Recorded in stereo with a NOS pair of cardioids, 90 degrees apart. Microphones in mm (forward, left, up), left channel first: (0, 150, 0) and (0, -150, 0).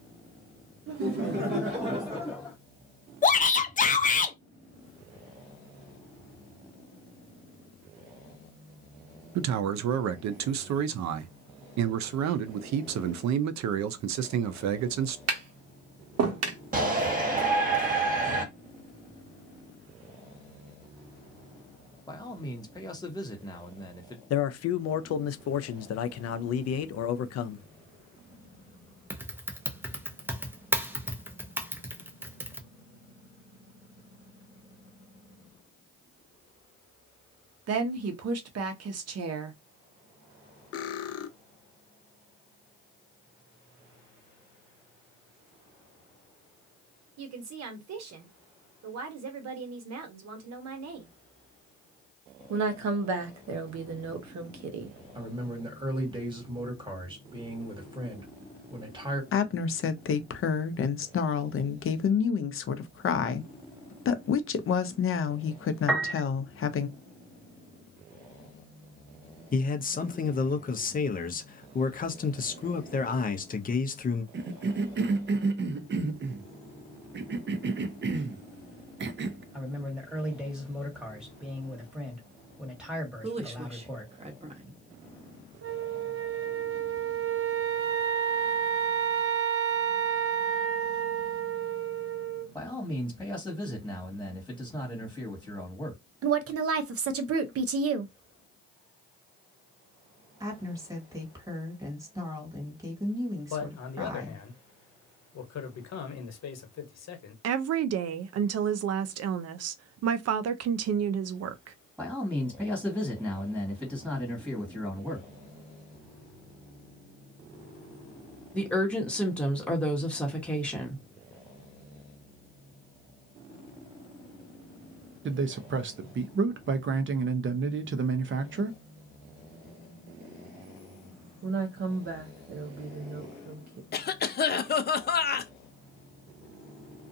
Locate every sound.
0.9 s laughter: 55° right, 1.1 m; by 2.6 s 5° left, 1.2 m
3.2 s a shout: 25° left, 0.7 m
9.3 s a man speaking: 65° right, 0.5 m
15.3 s tapping: 55° right, 1.1 m
16.7 s a shout: 30° right, 1.4 m
22.1 s a man speaking: 15° left, 1.0 m
24.3 s a man speaking: 55° left, 0.5 m
29.1 s typing on a keyboard: 5° right, 0.6 m
37.7 s a woman speaking: 55° right, 0.9 m
40.7 s cutlery clinking: 55° left, 0.6 m
47.2 s a woman speaking: 60° right, 1.2 m
52.5 s a woman speaking: 65° right, 1.0 m
55.1 s a man speaking: 15° right, 1.6 m
59.3 s a woman speaking: 45° left, 0.6 m
65.9 s a piano: 5° left, 1.4 m
69.5 s a man speaking: 30° left, 0.6 m
74.3 s a cough: 40° right, 0.7 m
79.5 s a man speaking: 5° right, 1.5 m
83.2 s a woman speaking: 20° right, 1.2 m
85.6 s a flute: 45° right, 1.1 m
92.5 s a man speaking: 5° left, 1.5 m
96.2 s a woman speaking: 50° right, 0.7 m
100.4 s a woman speaking: 10° right, 1.7 m
103.5 s a man speaking: 60° left, 1.2 m
107.4 s a woman speaking: 60° right, 0.5 m
112.0 s a man speaking: 10° right, 1.8 m
118.5 s a woman speaking: 5° left, 1.1 m
125.2 s a man speaking: 40° right, 0.7 m
131.4 s a woman speaking: 50° right, 0.8 m
133.9 s a cough: 35° left, 0.6 m